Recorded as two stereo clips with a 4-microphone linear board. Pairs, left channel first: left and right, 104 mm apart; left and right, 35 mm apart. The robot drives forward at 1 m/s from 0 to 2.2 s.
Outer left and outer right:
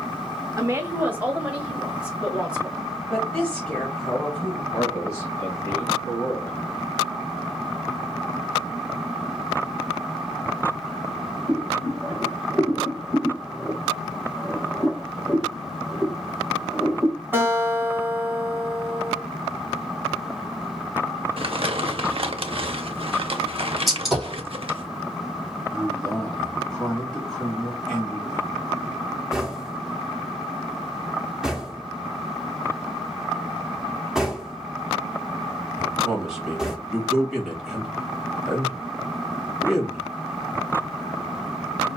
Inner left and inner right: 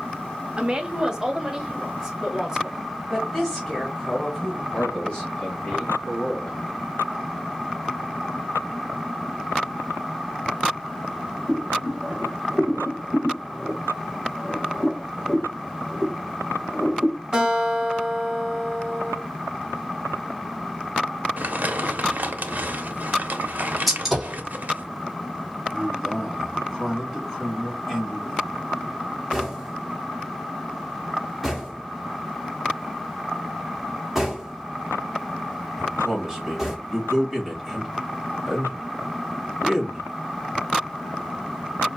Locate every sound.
0.6 s a woman speaking: 30° right (ahead or behind), 0.8 m; by 2.8 s 10° right (ahead or behind), 2.5 m
3.1 s a woman speaking: 10° left (ahead or behind), 1.2 m
4.7 s a man speaking: 30° left (ahead or behind), 2 m
11.5 s boiling: centre (ahead or behind), 2.5 m
17.3 s a guitar: 20° right (ahead or behind), 1.5 m
21.4 s crumpling: 60° right (ahead or behind), 0.6 m
23.9 s a gunshot: centre (ahead or behind), 1.6 m
25.7 s a man speaking: 5° left (ahead or behind), 2 m
29.3 s knocking: 5° right (ahead or behind), 1.3 m
35.8 s a man speaking: 5° right (ahead or behind), 2 m